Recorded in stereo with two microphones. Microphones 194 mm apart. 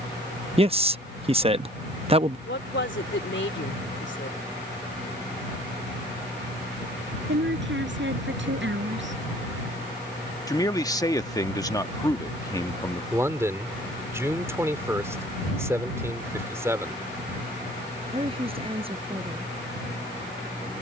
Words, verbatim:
"Yes," he said. "That will..." "What was it that made you?" he said. "In our calf's head for two hours." To merely say a thing does not prove it came from the... London, June twenty-first, seventeen fifty-seven. I refuse to answer further.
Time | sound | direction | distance
0.6 | a man speaking | 30° right (ahead or behind) | ?
2.5 | a woman speaking | 70° left (ahead or behind) | ?
7.3 | a woman speaking | 70° right (ahead or behind) | ?
10.5 | a man speaking | 20° left (ahead or behind) | ?
13.1 | a man speaking | 15° right (ahead or behind) | ?
18.1 | a woman speaking | 30° right (ahead or behind) | ?